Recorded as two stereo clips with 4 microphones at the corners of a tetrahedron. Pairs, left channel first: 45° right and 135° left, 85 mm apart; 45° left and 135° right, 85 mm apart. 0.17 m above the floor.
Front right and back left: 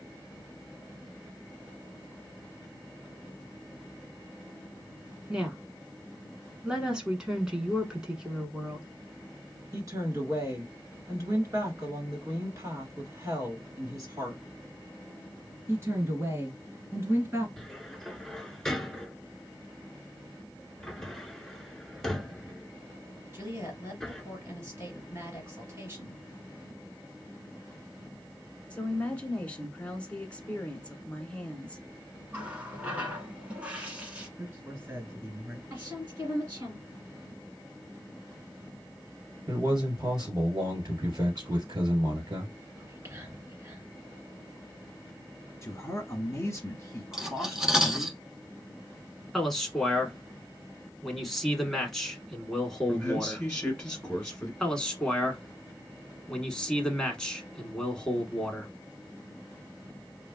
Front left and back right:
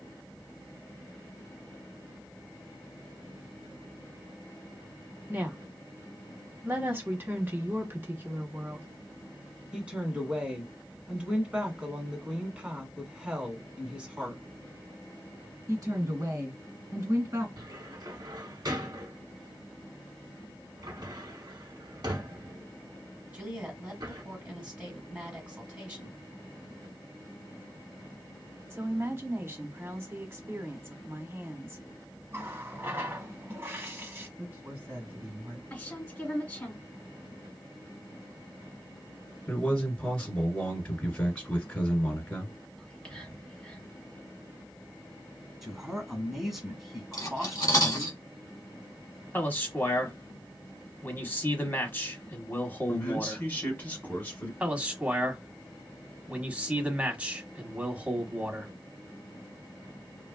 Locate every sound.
5.3 s a woman speaking: 155° right, 1.1 m
9.7 s a woman speaking: 150° left, 1.5 m
15.7 s a woman speaking: straight behind, 1.9 m
17.6 s a cupboard door: 130° right, 0.8 m
23.3 s a woman speaking: 160° left, 1.9 m
28.7 s a woman speaking: 110° right, 1.1 m
32.3 s a running tap: 170° right, 0.9 m
34.4 s a man speaking: 175° left, 2 m
35.7 s a woman speaking: 95° left, 1.9 m
39.5 s a man speaking: 105° left, 1.6 m
42.8 s whispering: 120° left, 1.5 m
45.6 s a man speaking: 55° right, 1.4 m
47.1 s cutlery clinking: 50° left, 1.1 m
49.3 s a man speaking: 40° left, 1.1 m
52.9 s a man speaking: 15° left, 1.2 m
54.6 s a man speaking: 105° right, 1.0 m